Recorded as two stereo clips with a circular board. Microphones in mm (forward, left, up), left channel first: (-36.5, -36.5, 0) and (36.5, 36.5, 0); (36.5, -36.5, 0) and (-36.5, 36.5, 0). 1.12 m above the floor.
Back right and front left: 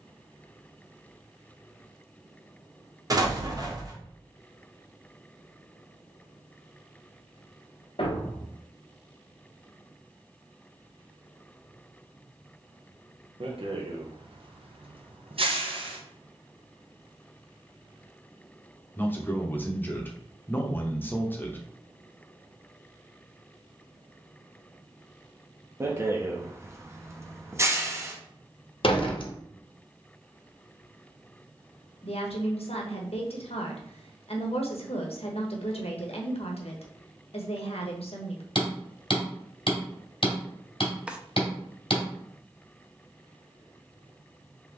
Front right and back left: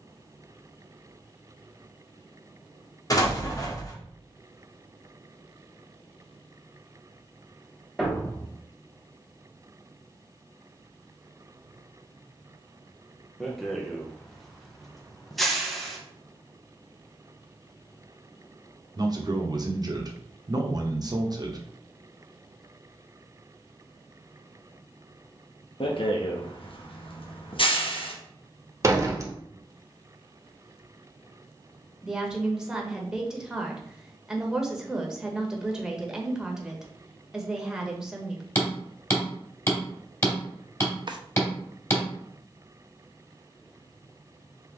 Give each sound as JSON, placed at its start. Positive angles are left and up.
{"t": 3.1, "sound": "an explosion", "azimuth_deg": 0, "distance_m": 0.9}
{"t": 8.0, "sound": "a thud", "azimuth_deg": -130, "distance_m": 0.9}
{"t": 13.4, "sound": "a rattle", "azimuth_deg": 45, "distance_m": 0.9}
{"t": 18.9, "sound": "a man speaking", "azimuth_deg": 160, "distance_m": 0.8}
{"t": 25.8, "sound": "a rattle", "azimuth_deg": -15, "distance_m": 0.8}
{"t": 28.8, "sound": "a door slam", "azimuth_deg": -165, "distance_m": 0.8}
{"t": 32.0, "sound": "a woman speaking", "azimuth_deg": -140, "distance_m": 1.0}
{"t": 38.5, "sound": "hammering", "azimuth_deg": -110, "distance_m": 1.9}
{"t": 41.1, "sound": "a drawer", "azimuth_deg": 120, "distance_m": 0.5}